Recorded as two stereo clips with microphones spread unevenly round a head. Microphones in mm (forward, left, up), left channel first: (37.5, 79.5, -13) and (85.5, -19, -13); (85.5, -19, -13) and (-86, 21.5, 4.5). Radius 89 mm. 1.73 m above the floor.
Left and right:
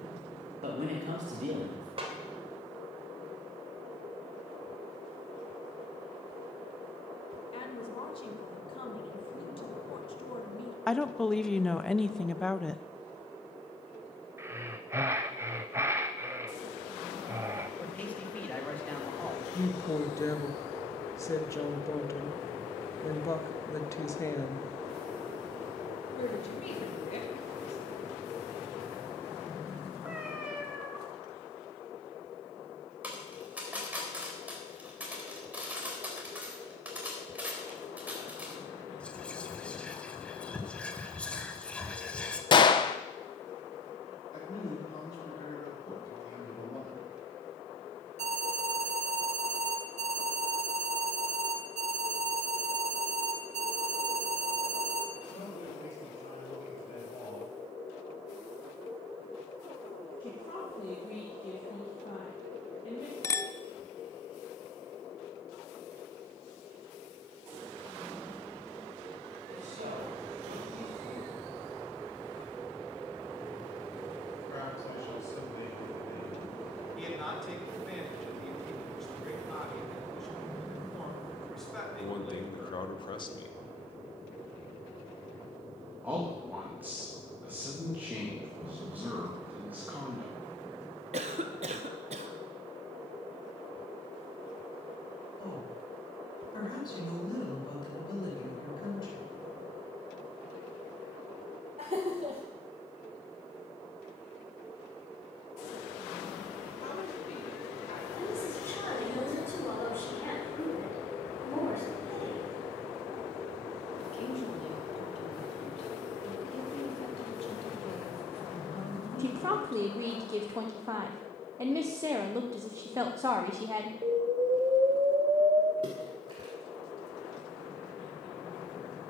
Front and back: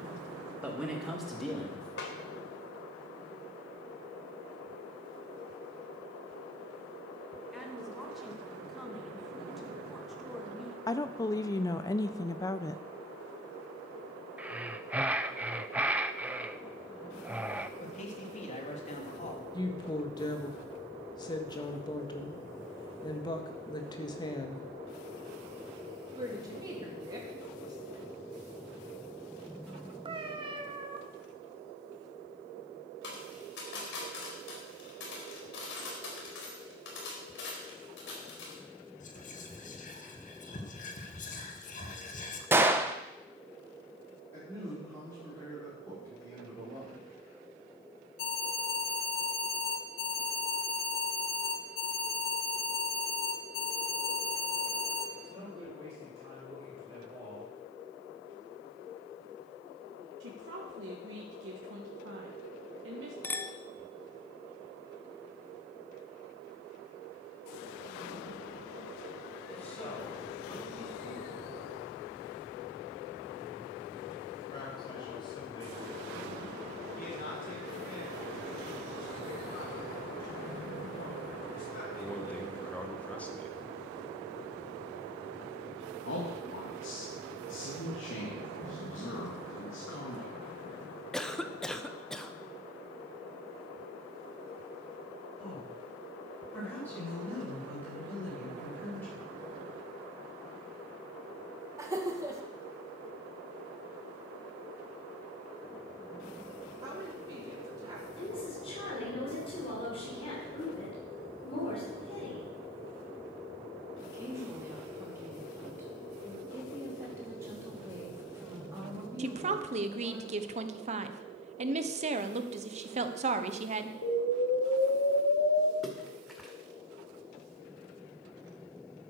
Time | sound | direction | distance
0.6 | a man speaking | 115° right | 2.5 m
2.0 | a snare drum | 35° right | 3 m
7.5 | a woman speaking | 80° left | 2.5 m
10.9 | a woman speaking | 40° left | 0.5 m
14.4 | breathing | 120° right | 0.5 m
17.8 | a man speaking | 40° left | 3 m
19.5 | a woman speaking | 55° left | 1.6 m
26.2 | a woman speaking | 95° left | 3 m
30.1 | a cat meowing | 145° right | 1.3 m
33.0 | a dropped coin | 10° left | 4 m
39.0 | whispering | 35° left | 1.9 m
42.5 | a gunshot | 100° left | 0.9 m
44.3 | a man speaking | 65° left | 5.5 m
48.2 | an alarm | 55° right | 3 m
55.1 | a man speaking | 100° left | 4.5 m
60.2 | a woman speaking | 175° left | 1.6 m
63.2 | a clink | 65° left | 0.7 m
69.5 | a man speaking | 70° right | 4.5 m
74.5 | a man speaking | 55° left | 6.5 m
77.0 | a man speaking | 30° left | 6 m
82.0 | a man speaking | 70° left | 1.7 m
86.0 | a man speaking | 10° left | 2.5 m
91.1 | a cough | 100° right | 1.0 m
95.4 | a woman speaking | 70° left | 8.5 m
101.8 | laughter | 120° right | 2 m
106.8 | a woman speaking | 95° left | 4 m
108.2 | a woman speaking | 50° left | 5.5 m
114.0 | a woman speaking | 90° left | 3.5 m
119.2 | a woman speaking | 140° right | 1.0 m
124.0 | an explosion | 30° right | 4 m
125.8 | a splash | 105° right | 2 m